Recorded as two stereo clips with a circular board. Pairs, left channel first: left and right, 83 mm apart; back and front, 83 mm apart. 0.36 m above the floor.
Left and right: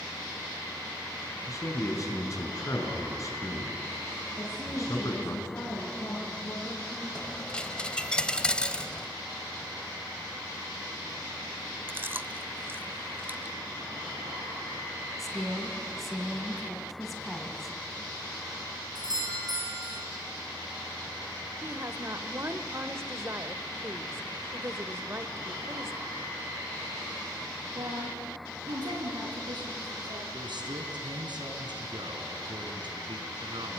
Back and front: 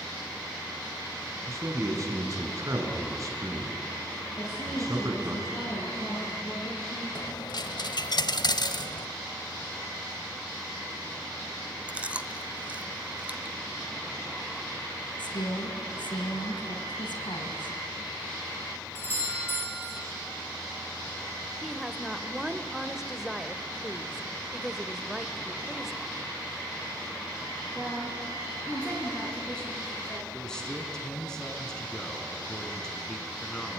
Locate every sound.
1.5 s a man speaking: 50° left, 4 m
4.4 s a woman speaking: 135° left, 9 m
7.2 s a dropped coin: 165° left, 0.6 m
11.9 s chewing: 55° right, 0.8 m
15.2 s a woman speaking: straight behind, 3 m
18.9 s a doorbell: 120° right, 7 m
21.6 s a woman speaking: 80° right, 1.3 m
27.8 s a woman speaking: 100° right, 6 m
30.3 s a man speaking: 100° right, 3.5 m